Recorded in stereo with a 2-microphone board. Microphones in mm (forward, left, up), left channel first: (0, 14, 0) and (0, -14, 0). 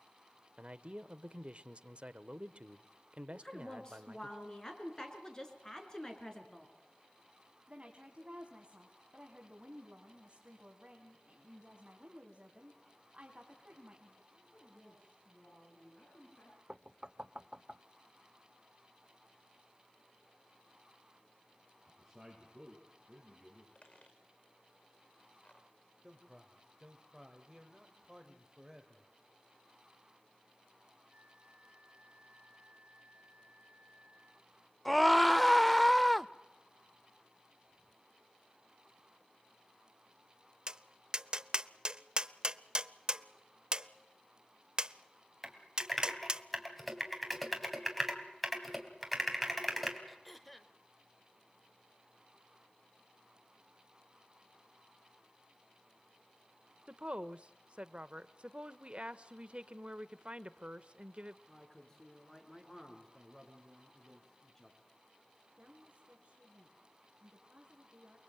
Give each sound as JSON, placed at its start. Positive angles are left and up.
{"t": 0.6, "sound": "a man speaking", "side_deg": -40, "distance_m": 1.0}
{"t": 3.3, "sound": "a woman speaking", "side_deg": 25, "distance_m": 4.5}
{"t": 7.7, "sound": "a woman speaking", "side_deg": -35, "distance_m": 3.0}
{"t": 14.3, "sound": "a woman speaking", "side_deg": 55, "distance_m": 8.5}
{"t": 16.7, "sound": "knocking", "side_deg": -35, "distance_m": 0.5}
{"t": 21.9, "sound": "a man speaking", "side_deg": 5, "distance_m": 6.5}
{"t": 23.8, "sound": "a squeak", "side_deg": 55, "distance_m": 5.5}
{"t": 26.0, "sound": "a man speaking", "side_deg": -5, "distance_m": 2.0}
{"t": 31.1, "sound": "a flute", "side_deg": -60, "distance_m": 5.5}
{"t": 34.9, "sound": "a scream", "side_deg": 5, "distance_m": 0.9}
{"t": 40.7, "sound": "tapping", "side_deg": -30, "distance_m": 0.7}
{"t": 45.4, "sound": "typing on a keyboard", "side_deg": 5, "distance_m": 3.0}
{"t": 50.1, "sound": "throat clearing", "side_deg": 5, "distance_m": 1.0}
{"t": 56.9, "sound": "a woman speaking", "side_deg": -40, "distance_m": 1.0}
{"t": 61.5, "sound": "a man speaking", "side_deg": 15, "distance_m": 4.5}
{"t": 65.6, "sound": "a woman speaking", "side_deg": -35, "distance_m": 4.5}